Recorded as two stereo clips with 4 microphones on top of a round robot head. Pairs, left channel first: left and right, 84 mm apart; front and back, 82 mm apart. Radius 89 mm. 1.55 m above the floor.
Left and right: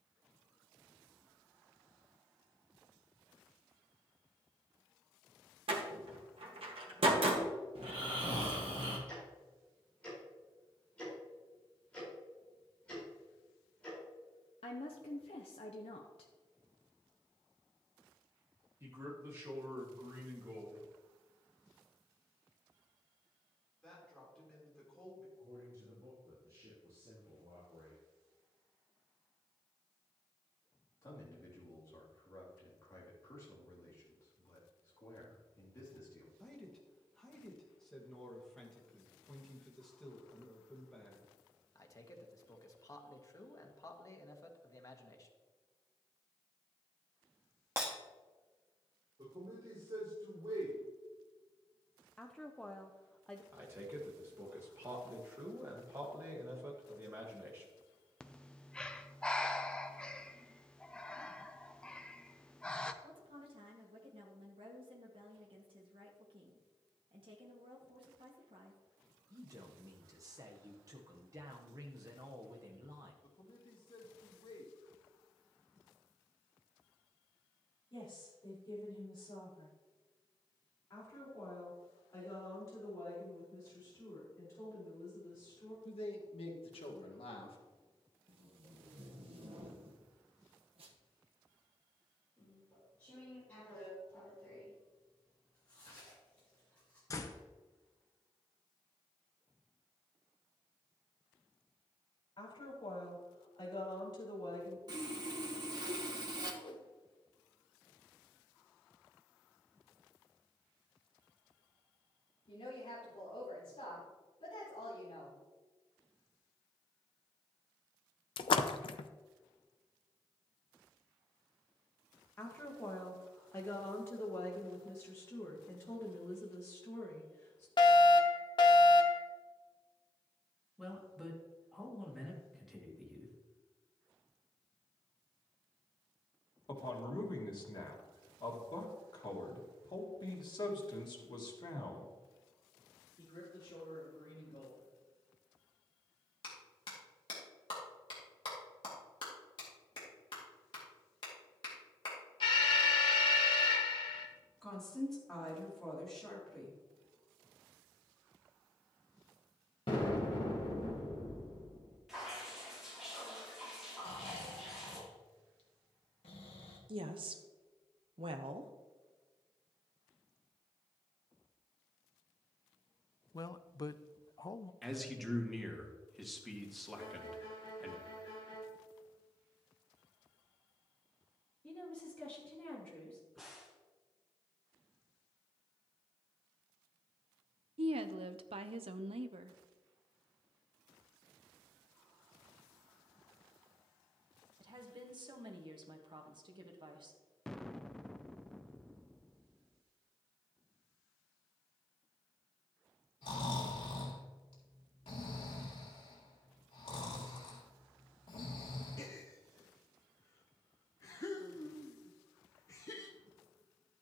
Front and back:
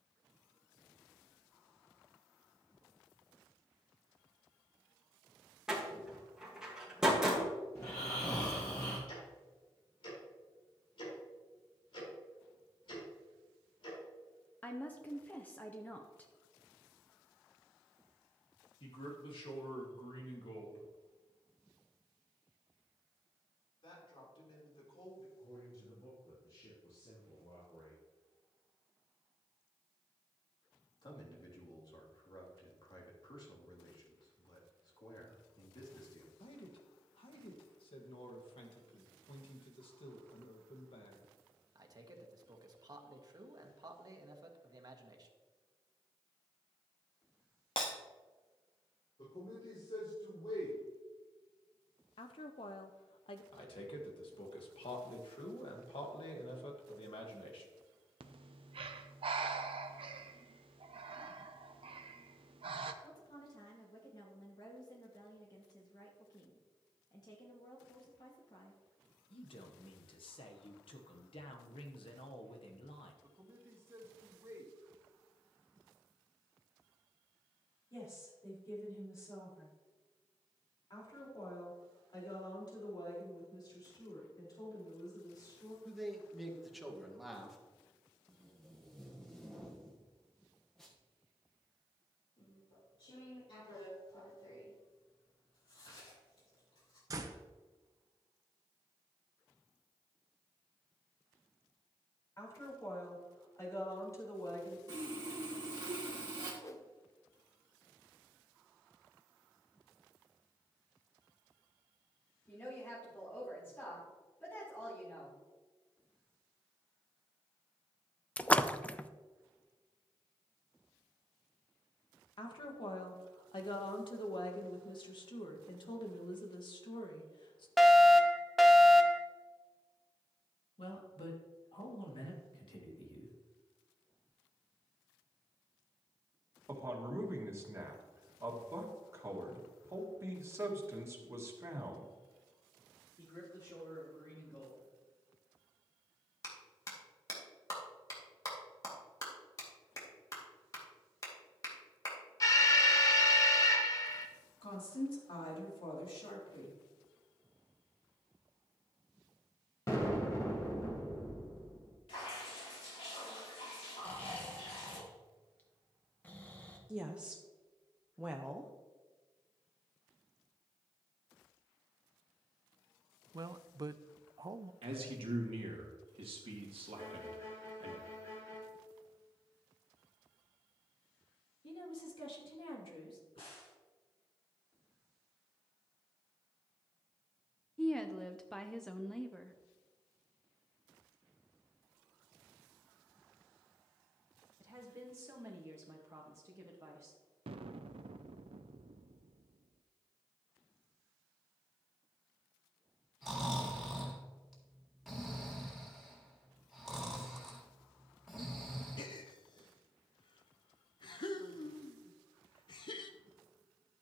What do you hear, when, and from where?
5.7 s a door slam: 95° right, 1.6 m
7.8 s snoring: 65° right, 1.8 m
9.1 s ticking: 15° left, 4.5 m
14.6 s a woman speaking: 70° left, 0.7 m
18.8 s a man speaking: 30° right, 1.9 m
23.8 s a man speaking: 10° left, 3.5 m
25.4 s a man speaking: 35° right, 3.5 m
31.0 s a man speaking: 30° left, 3 m
36.4 s a man speaking: 5° left, 1.7 m
41.8 s a man speaking: 140° left, 1.6 m
47.8 s breaking glass: 20° right, 1.1 m
49.2 s a man speaking: 40° right, 5 m
52.2 s a woman speaking: 5° left, 0.5 m
53.5 s a man speaking: 25° right, 1.6 m
58.2 s breathing: 170° left, 0.7 m
63.0 s a woman speaking: 55° right, 1.7 m
69.3 s a man speaking: 30° right, 1.0 m
73.2 s a man speaking: 120° left, 1.9 m
77.9 s a woman speaking: 45° left, 4.5 m
80.9 s a woman speaking: 35° left, 4.5 m
85.8 s a man speaking: 90° left, 1.7 m
88.3 s tape being pulled: 85° right, 1.2 m
92.4 s chewing: 20° left, 4 m
97.1 s a door slam: 135° left, 0.7 m
102.4 s a woman speaking: 50° left, 5 m
104.9 s sawing: 125° right, 1.7 m
106.6 s a whoosh: 55° left, 0.7 m
112.5 s a woman speaking: 65° left, 4 m
118.4 s a splash: 75° left, 0.6 m
122.4 s a woman speaking: 25° left, 1.7 m
127.8 s a fire alarm: 90° left, 1.1 m
130.8 s a man speaking: straight ahead, 2.5 m
136.7 s a man speaking: 120° left, 2 m
143.2 s a man speaking: 45° left, 3.5 m
146.4 s a clap: 50° left, 2.5 m
152.4 s an alarm: 45° left, 0.8 m
154.6 s a woman speaking: 5° left, 3 m
159.9 s an explosion: 45° left, 2.5 m
162.1 s dripping: 5° right, 3.5 m
164.0 s snoring: 70° left, 1.4 m
166.9 s a woman speaking: 100° right, 0.7 m
173.3 s a man speaking: 135° left, 0.5 m
174.8 s a man speaking: straight behind, 1.8 m
177.0 s a violin: 50° left, 3 m
181.6 s a woman speaking: 15° left, 2.5 m
183.3 s a crack: straight ahead, 3 m
187.8 s a woman speaking: 85° right, 0.5 m
194.6 s a woman speaking: 120° right, 1.5 m
197.5 s an explosion: 175° left, 0.5 m
203.2 s snoring: 90° left, 3.5 m
209.0 s a gasp: 30° left, 0.7 m